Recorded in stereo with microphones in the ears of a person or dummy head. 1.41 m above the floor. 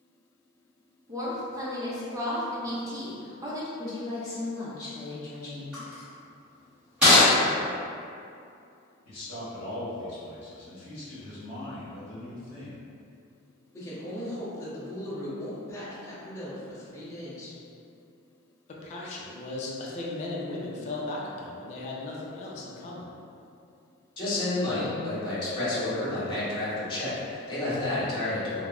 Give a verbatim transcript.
Warmth, cleanliness, broth, and beef tea. Are there... Would you like some lunch, Lady Georgina? He stopped at all of these places and feasted his mind on the new thing. We can only hope that the Boolaroo won't patch that mill for three days. A parachute was a thing men and women fell back upon when they had nothing else in common. Just send money, whether by express order, by bank draft, or check. They left that entirely to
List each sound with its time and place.
1.1 s a woman speaking: 20° right (ahead or behind), 0.7 m
3.8 s a woman speaking: 20° left (ahead or behind), 1.7 m
5.7 s crushing: 5° right (ahead or behind), 1.5 m
9.1 s a man speaking: 45° left (ahead or behind), 1.6 m
13.7 s a woman speaking: 15° left (ahead or behind), 1.2 m
18.7 s a man speaking: 40° left (ahead or behind), 0.5 m
24.2 s a man speaking: 25° left (ahead or behind), 1.4 m